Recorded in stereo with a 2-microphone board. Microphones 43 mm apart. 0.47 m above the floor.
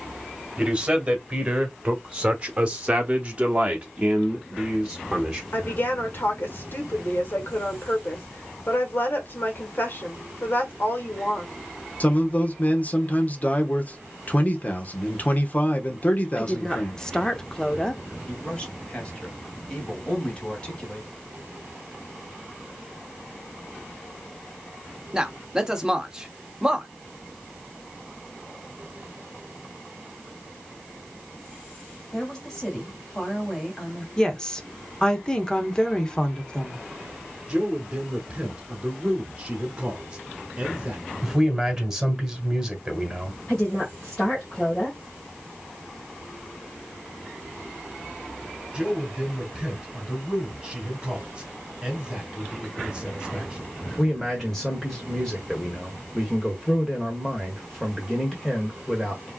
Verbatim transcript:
It is said that Peter took such a savage delight in these punishments. I began our talk as stupidly as I could on purpose, but I've led up to my confession, for that's all you want. Some of those men sometimes die worth twenty thousand and twenty-five and thirty thousand. I did not francs. Start, Clodagh. You rushed past her, able only to articulate. Now, let us march. March! There was the city, far away on the... Yes, I think I'm very fond of them. Jill would then repent of the ruin she had caused. And that... If we imagine some piece of music that we know... I did not start, Clodagh. Jill would then repent of the ruin she had caused. And that would be a great satisfaction. If we imagine some piece of music that we know, we can go through it in our mind from beginning to end without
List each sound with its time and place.
0.6 s a man speaking: 20° right (ahead or behind), 2.5 m; by 5.4 s 10° right (ahead or behind), 1.6 m
5.5 s a woman speaking: 50° left (ahead or behind), 1.7 m
12.0 s a man speaking: 35° left (ahead or behind), 1.0 m
16.4 s a woman speaking: 15° left (ahead or behind), 0.8 m
18.3 s a man speaking: 20° left (ahead or behind), 2.5 m
25.1 s a man speaking: 15° right (ahead or behind), 1.0 m
32.1 s a woman speaking: 10° left (ahead or behind), 2.5 m
34.2 s a woman speaking: 15° left (ahead or behind), 1.0 m
37.5 s a man speaking: 20° right (ahead or behind), 1.3 m
41.2 s a man speaking: 10° right (ahead or behind), 2 m
43.5 s a woman speaking: 10° left (ahead or behind), 1.9 m
48.7 s a man speaking: 20° right (ahead or behind), 2.5 m
53.9 s a man speaking: 5° left (ahead or behind), 1.3 m